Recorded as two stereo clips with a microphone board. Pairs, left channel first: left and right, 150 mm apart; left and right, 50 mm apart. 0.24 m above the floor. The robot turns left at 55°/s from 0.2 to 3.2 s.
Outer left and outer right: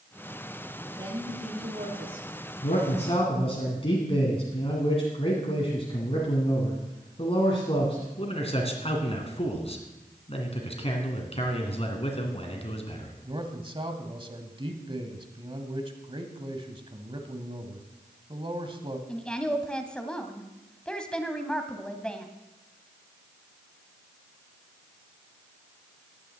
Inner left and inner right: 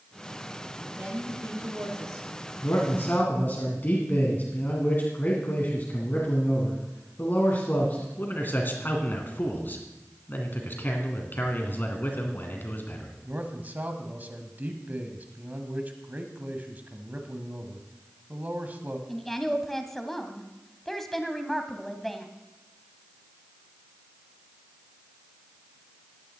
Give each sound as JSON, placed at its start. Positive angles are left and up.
{"t": 1.0, "sound": "a woman speaking", "azimuth_deg": -30, "distance_m": 5.5}
{"t": 2.6, "sound": "a man speaking", "azimuth_deg": 80, "distance_m": 2.0}
{"t": 8.2, "sound": "a man speaking", "side_deg": 45, "distance_m": 2.5}
{"t": 13.2, "sound": "a man speaking", "side_deg": -35, "distance_m": 1.4}
{"t": 19.1, "sound": "a woman speaking", "side_deg": 5, "distance_m": 1.2}